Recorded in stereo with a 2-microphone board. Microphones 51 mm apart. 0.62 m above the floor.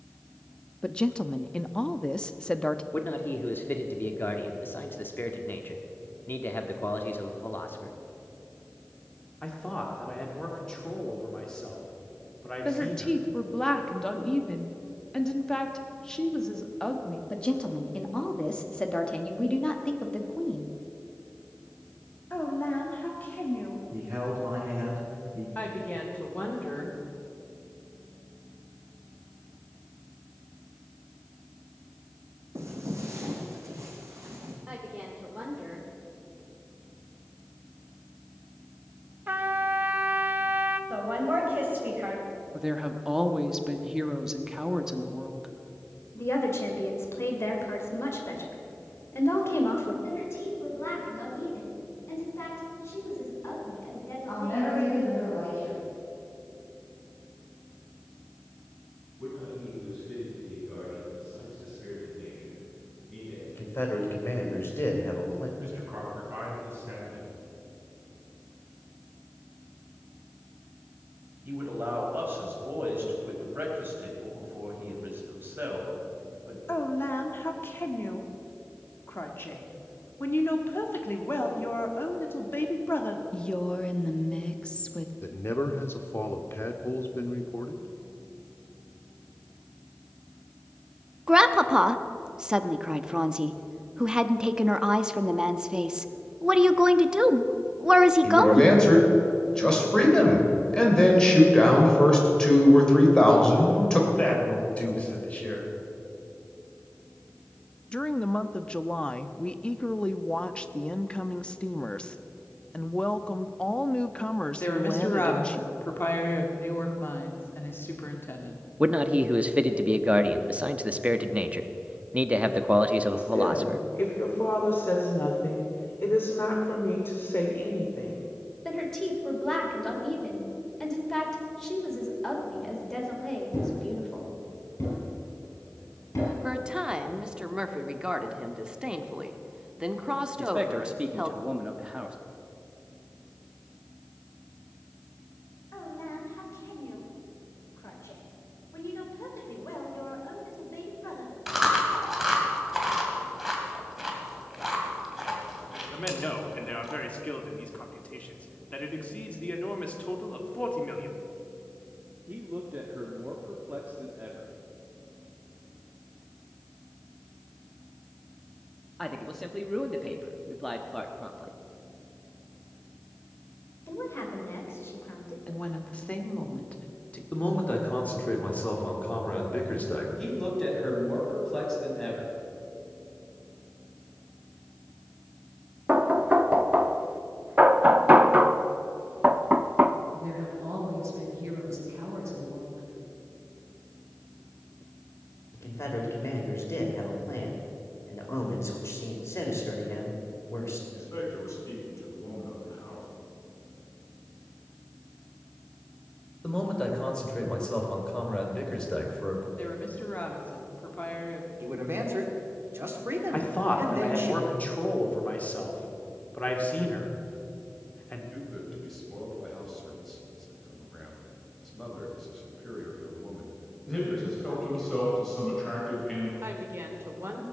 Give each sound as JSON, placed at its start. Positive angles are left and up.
{"t": 0.8, "sound": "a woman speaking", "side_deg": 20, "distance_m": 0.5}
{"t": 2.9, "sound": "a man speaking", "side_deg": 45, "distance_m": 1.3}
{"t": 9.4, "sound": "a man speaking", "side_deg": 15, "distance_m": 1.4}
{"t": 12.7, "sound": "a woman speaking", "side_deg": 15, "distance_m": 1.2}
{"t": 17.3, "sound": "a woman speaking", "side_deg": 20, "distance_m": 1.1}
{"t": 22.3, "sound": "a woman speaking", "side_deg": 35, "distance_m": 1.4}
{"t": 23.9, "sound": "a man speaking", "side_deg": -50, "distance_m": 5.0}
{"t": 25.6, "sound": "a woman speaking", "side_deg": 30, "distance_m": 1.9}
{"t": 32.5, "sound": "footsteps", "side_deg": -65, "distance_m": 2.0}
{"t": 34.7, "sound": "a woman speaking", "side_deg": -25, "distance_m": 1.5}
{"t": 39.3, "sound": "a trumpet", "side_deg": -40, "distance_m": 0.6}
{"t": 40.9, "sound": "a woman speaking", "side_deg": -35, "distance_m": 3.0}
{"t": 42.5, "sound": "a woman speaking", "side_deg": -10, "distance_m": 1.0}
{"t": 46.1, "sound": "a woman speaking", "side_deg": 60, "distance_m": 2.5}
{"t": 50.0, "sound": "a woman speaking", "side_deg": 55, "distance_m": 5.5}
{"t": 54.3, "sound": "a woman speaking", "side_deg": 40, "distance_m": 5.0}
{"t": 59.2, "sound": "a man speaking", "side_deg": 5, "distance_m": 6.0}
{"t": 63.5, "sound": "a man speaking", "side_deg": 55, "distance_m": 2.5}
{"t": 65.6, "sound": "a man speaking", "side_deg": -50, "distance_m": 5.0}
{"t": 71.5, "sound": "a man speaking", "side_deg": -45, "distance_m": 3.5}
{"t": 76.7, "sound": "a woman speaking", "side_deg": 50, "distance_m": 1.5}
{"t": 83.3, "sound": "a woman speaking", "side_deg": 20, "distance_m": 0.8}
{"t": 85.2, "sound": "a man speaking", "side_deg": 50, "distance_m": 1.1}
{"t": 91.3, "sound": "a woman speaking", "side_deg": -15, "distance_m": 0.6}
{"t": 98.2, "sound": "a man speaking", "side_deg": 15, "distance_m": 3.0}
{"t": 104.1, "sound": "a man speaking", "side_deg": 25, "distance_m": 2.5}
{"t": 107.9, "sound": "a woman speaking", "side_deg": 20, "distance_m": 0.5}
{"t": 114.6, "sound": "a woman speaking", "side_deg": 50, "distance_m": 1.6}
{"t": 118.8, "sound": "a man speaking", "side_deg": -25, "distance_m": 0.7}
{"t": 123.2, "sound": "a woman speaking", "side_deg": 55, "distance_m": 1.6}
{"t": 128.7, "sound": "a woman speaking", "side_deg": 10, "distance_m": 2.5}
{"t": 133.5, "sound": "a thud", "side_deg": 80, "distance_m": 5.5}
{"t": 136.4, "sound": "a woman speaking", "side_deg": -15, "distance_m": 1.0}
{"t": 140.4, "sound": "a man speaking", "side_deg": -20, "distance_m": 0.9}
{"t": 145.7, "sound": "a woman speaking", "side_deg": 65, "distance_m": 3.0}
{"t": 151.5, "sound": "chewing", "side_deg": -5, "distance_m": 2.0}
{"t": 155.9, "sound": "a man speaking", "side_deg": 25, "distance_m": 1.5}
{"t": 162.3, "sound": "a man speaking", "side_deg": -35, "distance_m": 1.2}
{"t": 169.0, "sound": "a man speaking", "side_deg": 5, "distance_m": 0.8}
{"t": 173.9, "sound": "a woman speaking", "side_deg": 55, "distance_m": 2.0}
{"t": 175.5, "sound": "a woman speaking", "side_deg": 25, "distance_m": 1.5}
{"t": 177.3, "sound": "a man speaking", "side_deg": 30, "distance_m": 2.0}
{"t": 180.2, "sound": "a man speaking", "side_deg": 10, "distance_m": 4.5}
{"t": 185.9, "sound": "knocking", "side_deg": -30, "distance_m": 0.6}
{"t": 190.1, "sound": "a woman speaking", "side_deg": -65, "distance_m": 4.0}
{"t": 195.5, "sound": "a man speaking", "side_deg": 65, "distance_m": 2.5}
{"t": 200.9, "sound": "a man speaking", "side_deg": 75, "distance_m": 5.0}
{"t": 206.4, "sound": "a man speaking", "side_deg": 20, "distance_m": 2.5}
{"t": 209.6, "sound": "a woman speaking", "side_deg": 35, "distance_m": 1.6}
{"t": 211.6, "sound": "a man speaking", "side_deg": -50, "distance_m": 1.9}
{"t": 213.3, "sound": "a man speaking", "side_deg": 30, "distance_m": 1.9}
{"t": 218.3, "sound": "a man speaking", "side_deg": 5, "distance_m": 4.0}
{"t": 223.9, "sound": "a man speaking", "side_deg": 5, "distance_m": 3.5}
{"t": 226.4, "sound": "a woman speaking", "side_deg": -55, "distance_m": 2.0}